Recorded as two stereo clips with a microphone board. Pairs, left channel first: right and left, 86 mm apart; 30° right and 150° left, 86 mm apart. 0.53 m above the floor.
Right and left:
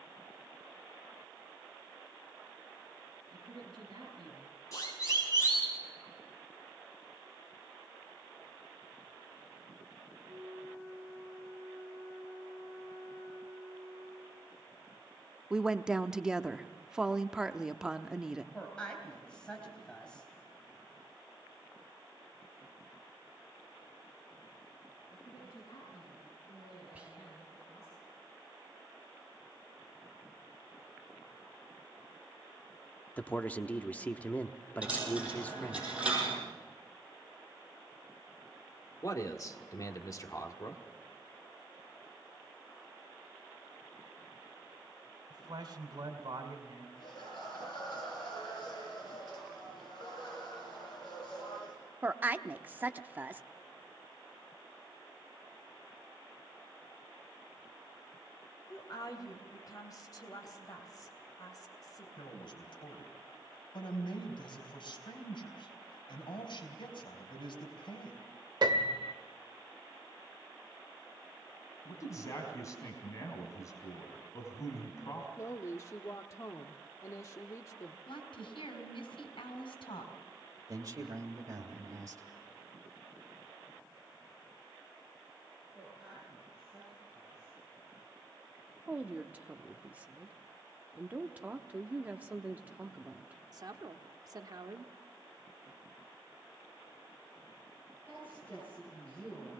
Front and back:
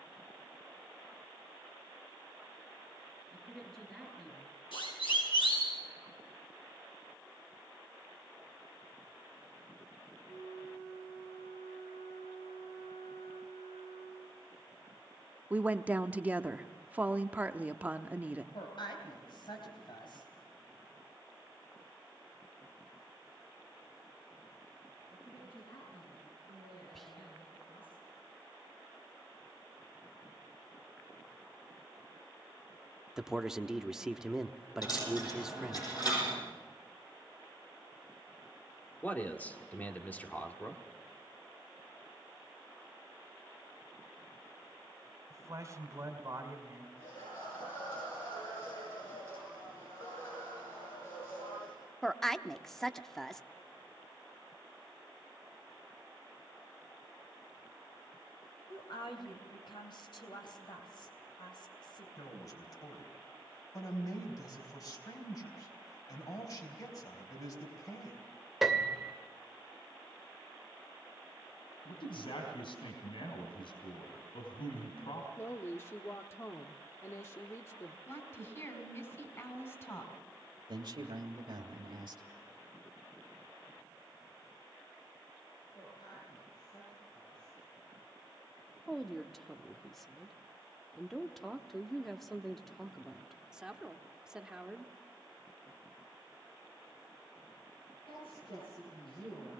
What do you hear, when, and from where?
3.3 s a woman speaking: 55° left, 6.5 m
4.7 s a siren: 45° right, 6.5 m; by 5.8 s 35° right, 6.5 m
10.2 s a flute: 5° left, 8 m
15.5 s a woman speaking: 155° left, 0.7 m
18.5 s a woman speaking: 15° right, 3 m
25.1 s a woman speaking: 45° right, 6.5 m
26.9 s whispering: 60° left, 0.9 m
33.2 s a man speaking: 135° right, 0.8 m
34.8 s a dropped coin: 15° left, 5.5 m
39.0 s a man speaking: 90° right, 1.6 m
45.3 s a man speaking: 105° left, 2.5 m
47.0 s laughter: 50° right, 8 m
52.0 s a woman speaking: 50° left, 0.7 m
58.7 s a woman speaking: 50° right, 3 m
62.2 s a man speaking: 75° right, 3.5 m
68.6 s a piano: 65° left, 1.4 m
71.8 s a man speaking: 40° right, 3.5 m
75.4 s a woman speaking: 65° right, 0.9 m
78.1 s a woman speaking: 90° right, 4 m
80.7 s a man speaking: 130° left, 1.7 m
85.8 s a woman speaking: 5° left, 7.5 m
88.9 s a woman speaking: 55° left, 0.8 m
93.5 s a woman speaking: 70° left, 0.9 m
98.1 s a woman speaking: 20° right, 7.5 m